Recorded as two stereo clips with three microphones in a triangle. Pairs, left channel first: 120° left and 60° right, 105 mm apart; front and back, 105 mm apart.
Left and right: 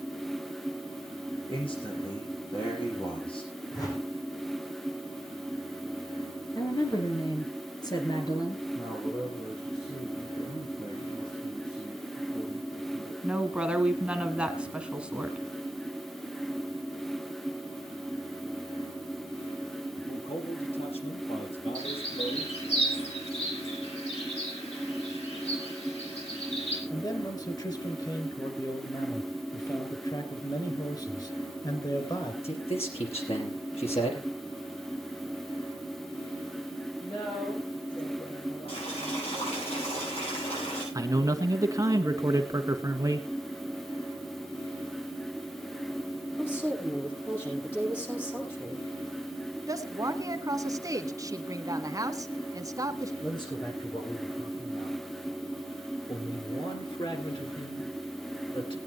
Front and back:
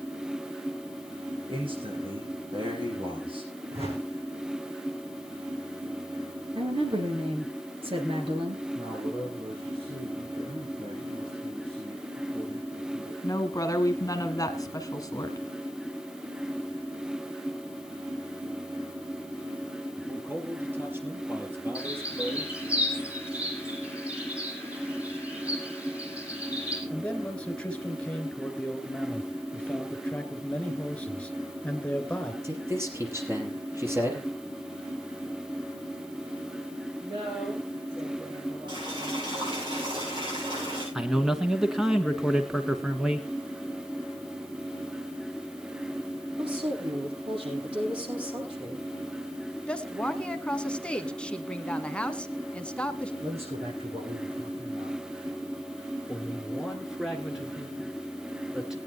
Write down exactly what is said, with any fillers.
Instantly, there he was. I remember the name, said Magdalene. No, brother, we've none of that special sort. And then when Sir Tristram came toward the old manor, he found the track of many horses, and thereby... Take this keach, then, she said. I know nothing of the kind, retorted Perker firmly. Oh, certainly, with pleasure, the day was so sultry. Just walking across a stage, she'd bring down the house and stop the... Let us go back to what we were talking about. Only one fragment of the... But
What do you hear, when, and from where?
1.5 s a man speaking: 150° left, 7.5 m
3.7 s a whoosh: 175° left, 5 m
6.5 s a woman speaking: 165° left, 3 m
8.8 s a man speaking: 150° left, 5.5 m
13.2 s a woman speaking: 15° left, 1.7 m
20.0 s a man speaking: 110° left, 3 m
21.8 s a bird: 105° left, 4 m
26.9 s a man speaking: 75° left, 2 m
32.4 s a man speaking: 115° left, 4.5 m
37.0 s a woman speaking: 155° left, 6 m
38.7 s boiling: 140° left, 8.5 m
41.0 s a man speaking: 95° right, 1.8 m
46.4 s a woman speaking: 170° right, 7.5 m
49.7 s a woman speaking: 70° right, 1.2 m
53.2 s a man speaking: 165° left, 7 m
56.1 s a man speaking: 95° left, 3 m